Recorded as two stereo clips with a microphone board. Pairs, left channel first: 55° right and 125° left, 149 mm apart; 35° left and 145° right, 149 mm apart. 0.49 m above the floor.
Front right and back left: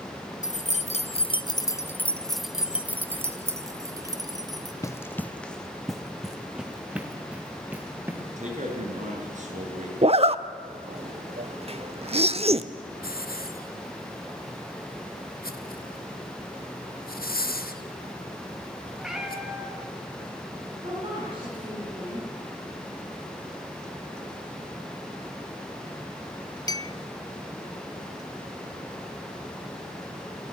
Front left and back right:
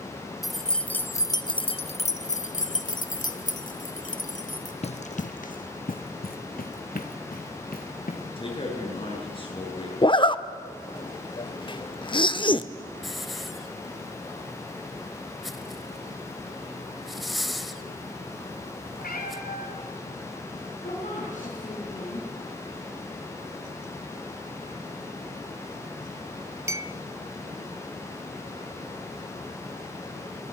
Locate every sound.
0.4 s keys jangling: 55° right, 1.1 m; by 4.7 s 65° left, 2.5 m
4.8 s running footsteps: 10° left, 0.8 m; by 8.2 s 45° left, 3 m
8.4 s a man speaking: 90° left, 7 m
10.0 s a zipper: 85° left, 0.8 m
13.0 s a hiss: 55° right, 1.1 m
19.0 s a cat meowing: 40° left, 3.5 m
20.8 s a woman speaking: 70° left, 5.5 m
26.7 s a clink: 95° right, 0.5 m